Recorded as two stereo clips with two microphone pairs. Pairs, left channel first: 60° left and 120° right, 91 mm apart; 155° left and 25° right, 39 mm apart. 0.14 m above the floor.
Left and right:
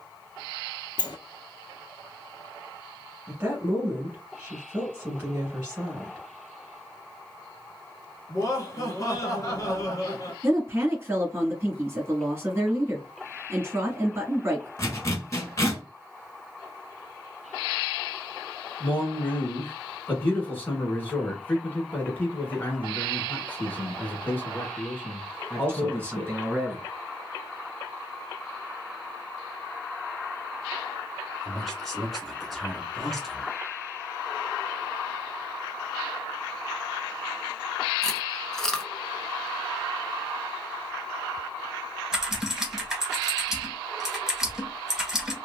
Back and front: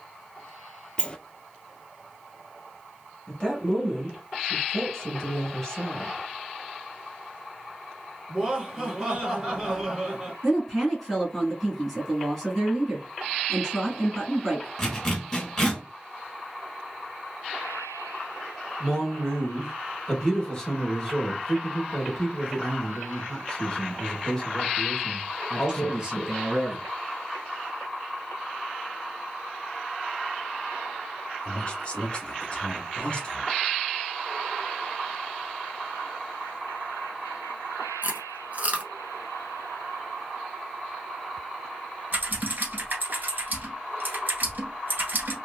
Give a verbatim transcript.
At that moment, she felt something on her side. Then a panic fell upon the Pinkies at the loss of their leader, and Trot and Button-Bright. Long Room, a beautiful summer resort frequented by the people of the island during the hot season as a place of recreation. I've also told you something already. How much this looks like the town of Boston.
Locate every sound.
1.0 s a sliding door: 90° left, 0.6 m
3.3 s a woman speaking: 150° right, 1.4 m
8.3 s laughter: 35° left, 1.5 m
10.4 s a woman speaking: 135° right, 1.7 m
14.8 s a zipper: 85° left, 1.3 m
18.8 s a man speaking: 105° left, 1.2 m
25.5 s a man speaking: 75° right, 2.0 m
31.4 s a man speaking: 155° left, 1.2 m
38.0 s chewing: 25° right, 0.8 m
42.1 s typing on a keyboard: 35° right, 1.3 m